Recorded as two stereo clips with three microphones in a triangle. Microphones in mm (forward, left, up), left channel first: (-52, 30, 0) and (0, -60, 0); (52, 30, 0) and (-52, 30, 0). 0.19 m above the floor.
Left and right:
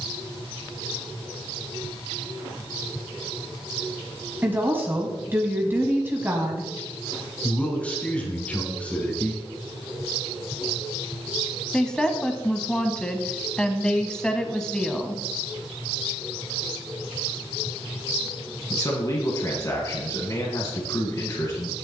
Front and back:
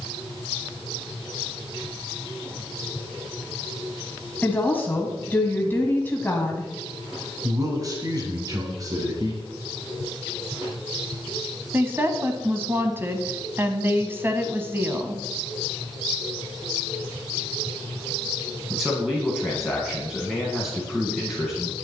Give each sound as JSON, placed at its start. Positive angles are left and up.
{"t": 4.4, "sound": "a woman speaking", "azimuth_deg": -30, "distance_m": 1.2}
{"t": 7.4, "sound": "a man speaking", "azimuth_deg": -170, "distance_m": 1.6}
{"t": 11.7, "sound": "a woman speaking", "azimuth_deg": -170, "distance_m": 1.0}
{"t": 18.7, "sound": "a man speaking", "azimuth_deg": 95, "distance_m": 1.5}